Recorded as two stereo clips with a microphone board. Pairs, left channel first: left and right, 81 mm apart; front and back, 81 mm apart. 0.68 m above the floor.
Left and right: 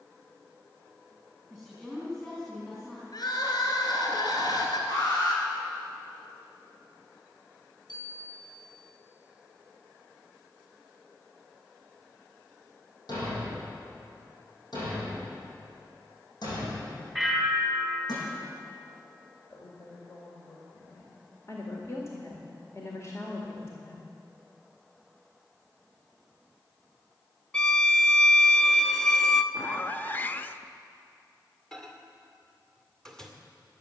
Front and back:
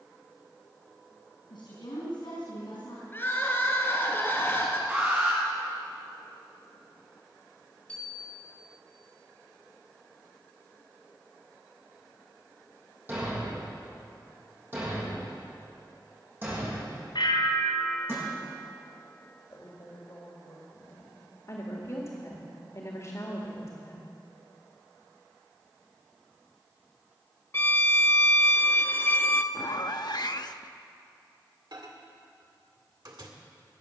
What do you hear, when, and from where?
1.5 s a woman speaking: 10° left, 5 m
3.1 s crying: 65° left, 2.5 m
4.9 s an alarm: 120° left, 5 m
7.9 s a bicycle bell: 75° left, 5.5 m
13.1 s a thud: 120° left, 7 m
17.1 s a bell: 10° left, 3.5 m
19.5 s a woman speaking: 50° left, 2 m
21.5 s a woman speaking: 45° left, 1.9 m
27.5 s a violin: 20° left, 0.7 m
29.5 s a zipper: 25° left, 0.5 m
31.7 s a microwave: 175° left, 1.9 m